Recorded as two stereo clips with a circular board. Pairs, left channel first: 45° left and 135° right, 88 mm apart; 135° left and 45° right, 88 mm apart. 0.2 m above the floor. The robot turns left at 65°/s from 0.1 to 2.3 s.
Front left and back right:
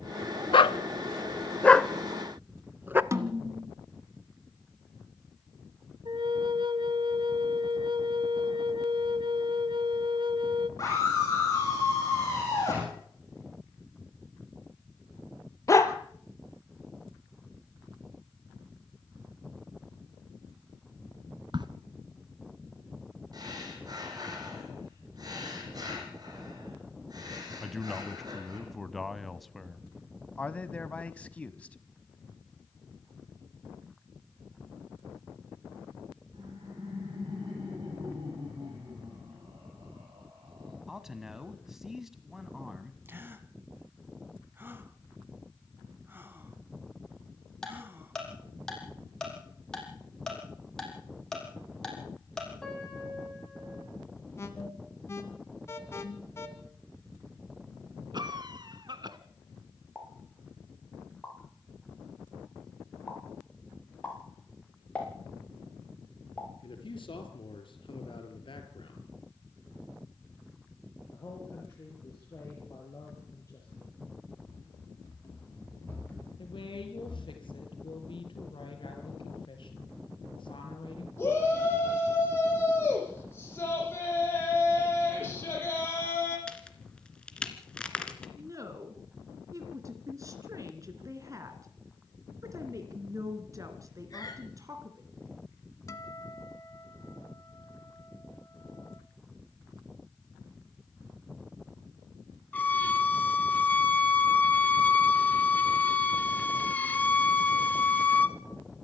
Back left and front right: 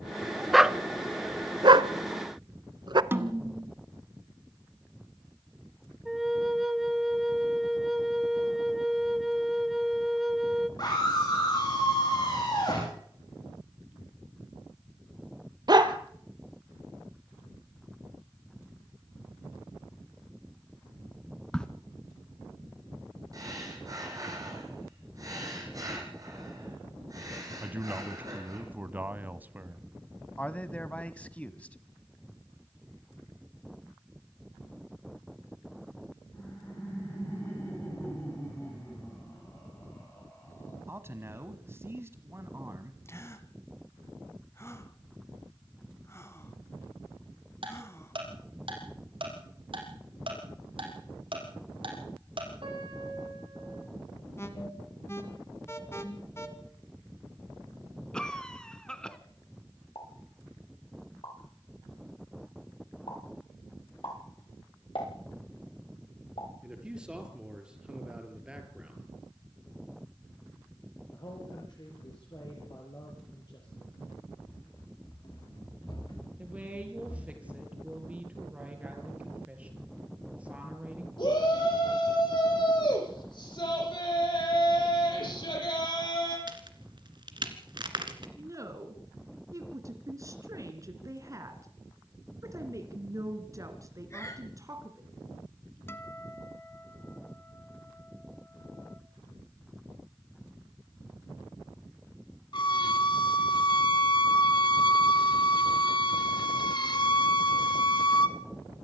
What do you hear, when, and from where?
0.5 s a dog barking: 45° left, 0.6 m; by 3.0 s 70° right, 0.6 m
3.1 s a snare drum: 95° right, 1.5 m
6.0 s a flute: 130° right, 1.0 m
10.8 s a scream: 95° left, 9.5 m
15.7 s a dog barking: 10° right, 1.5 m
21.5 s a crack: 145° right, 1.4 m
23.3 s breathing: 90° right, 6 m
27.6 s a man speaking: 45° right, 1.0 m
30.4 s a man speaking: 90° left, 1.0 m
36.3 s laughter: 160° right, 9 m
40.9 s a man speaking: 55° right, 1.5 m
43.0 s a gasp: 175° left, 1.6 m
47.6 s ticking: 40° right, 5.5 m
52.6 s a piano: 40° right, 9.5 m
54.4 s an alarm: 90° left, 2.5 m
58.1 s a cough: 145° right, 2 m
60.0 s a pop: 120° left, 8 m
66.6 s a man speaking: 35° left, 4.5 m
71.1 s a man speaking: 100° left, 5 m
74.4 s running footsteps: 100° left, 9 m; by 77.4 s 125° left, 10 m
76.4 s a woman speaking: 30° left, 3.5 m
81.2 s a shout: 105° left, 10 m
86.5 s a crack: 30° right, 2.5 m
88.4 s a woman speaking: 90° right, 2.5 m
94.1 s breathing: 80° left, 3 m
95.9 s a guitar: 85° left, 1.5 m
102.5 s a violin: 115° left, 1.2 m